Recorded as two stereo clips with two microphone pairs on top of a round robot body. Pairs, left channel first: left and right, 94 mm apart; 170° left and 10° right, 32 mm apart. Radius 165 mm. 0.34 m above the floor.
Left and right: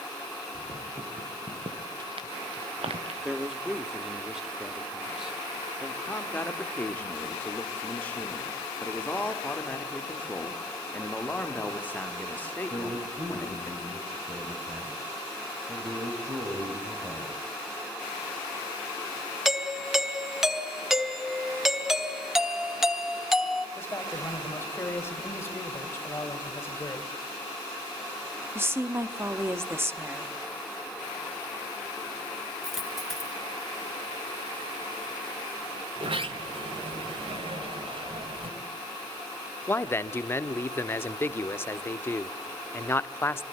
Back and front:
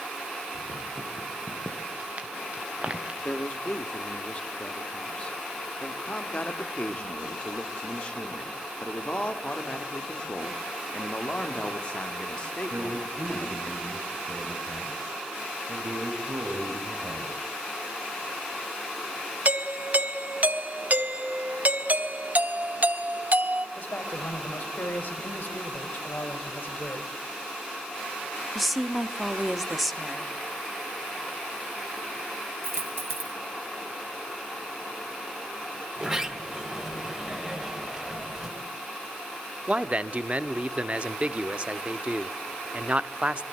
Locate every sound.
0.5 s footsteps: 40° right, 3 m; by 3.1 s 70° right, 2.5 m
3.2 s a man speaking: 165° right, 1.6 m
6.0 s a man speaking: 155° left, 1.8 m
12.7 s a man speaking: 30° right, 3.5 m
19.4 s a doorbell: 10° right, 1.8 m
23.8 s a man speaking: 155° left, 3 m
28.6 s a woman speaking: 100° right, 1.4 m
32.6 s a dropped coin: 5° right, 2 m
36.0 s a sliding door: 85° right, 2 m
39.7 s a man speaking: 30° left, 1.1 m